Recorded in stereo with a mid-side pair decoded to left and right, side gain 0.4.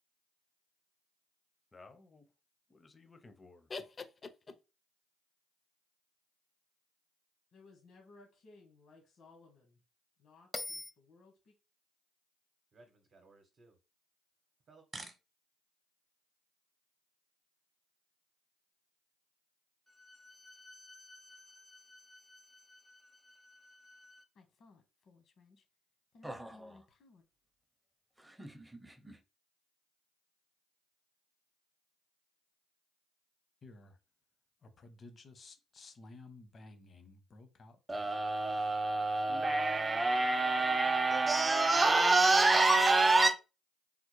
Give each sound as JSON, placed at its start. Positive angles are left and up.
{"t": 1.7, "sound": "a man speaking", "azimuth_deg": 25, "distance_m": 0.6}
{"t": 3.7, "sound": "laughter", "azimuth_deg": 35, "distance_m": 0.5}
{"t": 7.5, "sound": "a woman speaking", "azimuth_deg": 70, "distance_m": 1.0}
{"t": 10.5, "sound": "a bell", "azimuth_deg": 20, "distance_m": 0.6}
{"t": 12.7, "sound": "a man speaking", "azimuth_deg": -55, "distance_m": 0.8}
{"t": 14.9, "sound": "a camera shutter", "azimuth_deg": -30, "distance_m": 0.9}
{"t": 19.9, "sound": "a violin", "azimuth_deg": 15, "distance_m": 0.6}
{"t": 24.4, "sound": "a woman speaking", "azimuth_deg": 65, "distance_m": 0.9}
{"t": 26.2, "sound": "laughter", "azimuth_deg": -10, "distance_m": 0.6}
{"t": 33.6, "sound": "a man speaking", "azimuth_deg": 45, "distance_m": 0.7}
{"t": 37.9, "sound": "a scream", "azimuth_deg": -25, "distance_m": 0.7}